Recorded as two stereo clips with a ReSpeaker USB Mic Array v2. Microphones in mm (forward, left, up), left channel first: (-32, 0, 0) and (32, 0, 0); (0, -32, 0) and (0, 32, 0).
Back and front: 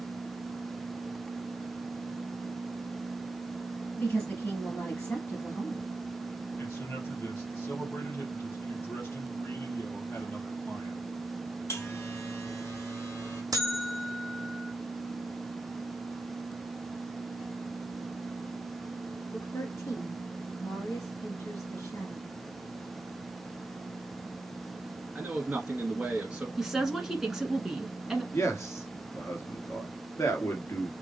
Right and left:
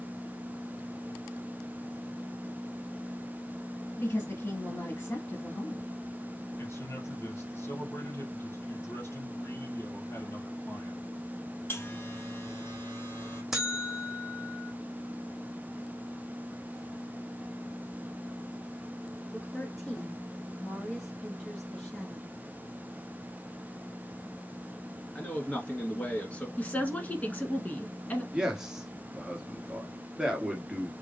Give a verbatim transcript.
Because the king will not accept of the home. And soon after this, he celebrated it with you dressed in green and yellow had another client. Book thirteen, Marius Enters the Shadow. I know of nothing in the way of so... He says what he thinks it will be, and... Yes, uh, that would do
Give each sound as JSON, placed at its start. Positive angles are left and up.
{"t": 4.0, "sound": "a woman speaking", "azimuth_deg": -125, "distance_m": 3.0}
{"t": 6.6, "sound": "a man speaking", "azimuth_deg": -130, "distance_m": 3.0}
{"t": 11.7, "sound": "a buzzer", "azimuth_deg": -140, "distance_m": 2.5}
{"t": 13.5, "sound": "a buzzer", "azimuth_deg": 5, "distance_m": 1.1}
{"t": 19.3, "sound": "a woman speaking", "azimuth_deg": -165, "distance_m": 1.8}
{"t": 25.1, "sound": "a man speaking", "azimuth_deg": -55, "distance_m": 1.1}
{"t": 26.6, "sound": "a woman speaking", "azimuth_deg": -75, "distance_m": 1.2}
{"t": 28.3, "sound": "a man speaking", "azimuth_deg": 165, "distance_m": 1.6}